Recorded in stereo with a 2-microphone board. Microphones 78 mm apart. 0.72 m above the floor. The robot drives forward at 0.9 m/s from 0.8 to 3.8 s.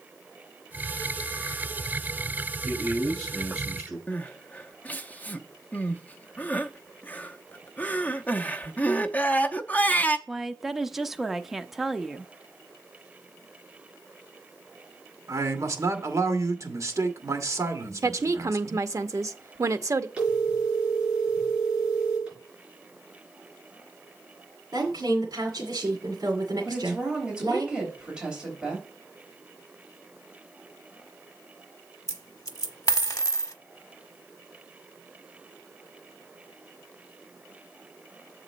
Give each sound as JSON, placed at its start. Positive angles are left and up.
{"t": 2.6, "sound": "a man speaking", "side_deg": 0, "distance_m": 4.0}
{"t": 4.1, "sound": "crying", "side_deg": 20, "distance_m": 0.5}
{"t": 10.3, "sound": "a woman speaking", "side_deg": -5, "distance_m": 0.6}
{"t": 15.3, "sound": "a man speaking", "side_deg": -45, "distance_m": 1.5}
{"t": 18.0, "sound": "a woman speaking", "side_deg": -45, "distance_m": 0.6}
{"t": 20.2, "sound": "a phone ringing", "side_deg": -15, "distance_m": 5.5}
{"t": 24.7, "sound": "a woman speaking", "side_deg": -70, "distance_m": 2.0}
{"t": 26.6, "sound": "a woman speaking", "side_deg": -10, "distance_m": 3.5}
{"t": 32.1, "sound": "a dropped coin", "side_deg": 50, "distance_m": 0.9}